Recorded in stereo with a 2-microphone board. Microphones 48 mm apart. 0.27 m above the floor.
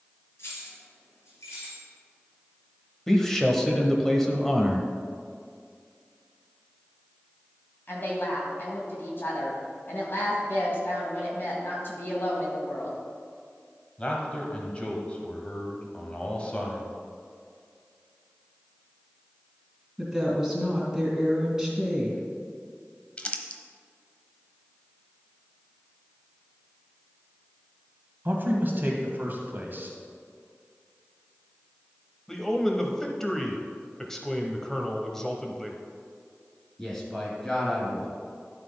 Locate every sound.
0.4 s keys jangling: 65° left (ahead or behind), 2.5 m; by 1.8 s 60° left (ahead or behind), 4.5 m
3.1 s a man speaking: 10° left (ahead or behind), 0.9 m
7.9 s a woman speaking: 50° left (ahead or behind), 2 m
14.0 s a man speaking: 25° left (ahead or behind), 1.4 m
20.0 s a woman speaking: 10° right (ahead or behind), 2.5 m
23.2 s crumpling: 25° left (ahead or behind), 0.7 m
28.2 s a man speaking: 45° right (ahead or behind), 1.5 m
32.3 s a man speaking: 10° left (ahead or behind), 1.0 m
36.8 s a man speaking: 10° left (ahead or behind), 3 m